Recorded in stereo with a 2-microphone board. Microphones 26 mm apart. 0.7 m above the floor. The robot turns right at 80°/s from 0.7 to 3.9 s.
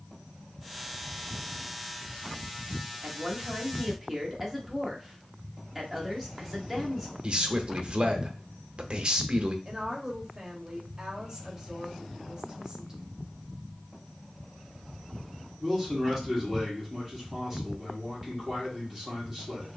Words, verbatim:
At one time he appeared as a dwarf, at others as a damsel. He swiftly fled, but they speedily... In our little family, Alice absorbed domesticity. Wilson rested his leg as much as possible by walking quietly beside the sled.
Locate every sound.
3.0 s a woman speaking: 75° right, 1.2 m; by 7.1 s 5° right, 1.2 m
7.2 s a man speaking: 40° right (ahead or behind), 0.7 m
9.7 s a woman speaking: 20° right (ahead or behind), 1.2 m
15.6 s a man speaking: 5° left (ahead or behind), 1.9 m